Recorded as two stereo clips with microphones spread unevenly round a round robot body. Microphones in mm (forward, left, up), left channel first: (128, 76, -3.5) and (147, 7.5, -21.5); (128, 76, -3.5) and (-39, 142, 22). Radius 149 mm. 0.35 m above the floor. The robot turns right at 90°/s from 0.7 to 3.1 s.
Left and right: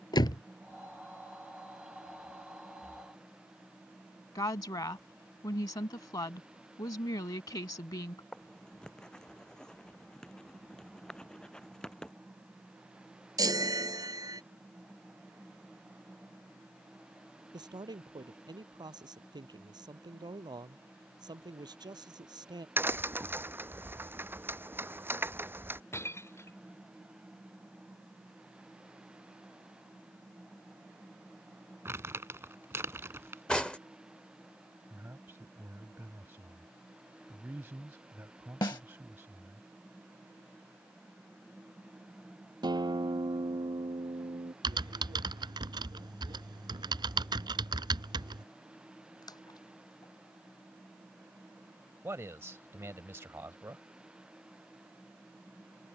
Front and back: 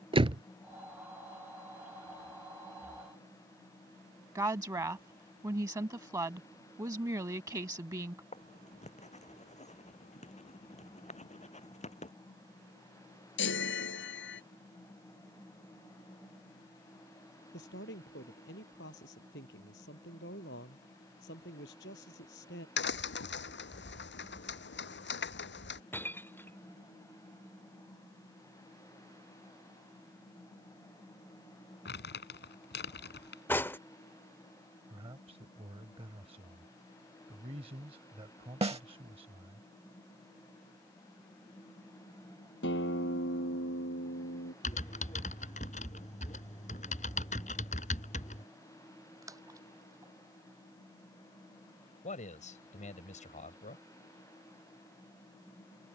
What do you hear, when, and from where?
0.1 s a door slam: 100° left
4.3 s a woman speaking: 85° left
8.3 s writing: 25° left
13.4 s a chime: 50° right
17.5 s a man speaking: 70° right
22.8 s a crack: 15° right
25.9 s breaking glass: 55° left
31.9 s crumpling: 25° right
33.5 s cutlery clinking: 10° left
34.9 s a man speaking: 135° right
38.6 s a snare drum: 105° left
42.6 s a guitar: 65° right
44.6 s typing on a keyboard: 85° right
49.2 s a splash: 90° left
52.0 s a man speaking: 45° right